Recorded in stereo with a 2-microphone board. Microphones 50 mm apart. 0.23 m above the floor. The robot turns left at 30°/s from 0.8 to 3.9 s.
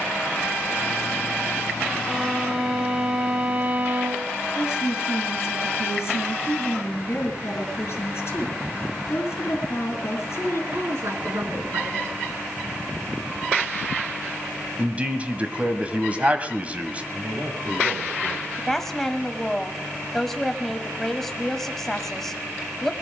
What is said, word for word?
Ask machines replace some even very clever persons too. Those who reply as serial killers like the Rumble. Indeed, he declared that he was actually Zeus. The best men in the world, those who have made the greatest real successes, look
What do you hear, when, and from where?
2.1 s a violin: 5° right, 0.9 m; by 4.3 s 60° right, 0.9 m
4.5 s a woman speaking: 55° left (ahead or behind), 3.5 m
10.7 s a woman speaking: 60° right (ahead or behind), 3 m
14.8 s a man speaking: 25° right (ahead or behind), 1.3 m
17.1 s a man speaking: 75° right (ahead or behind), 5 m
18.6 s a woman speaking: 5° left (ahead or behind), 1.2 m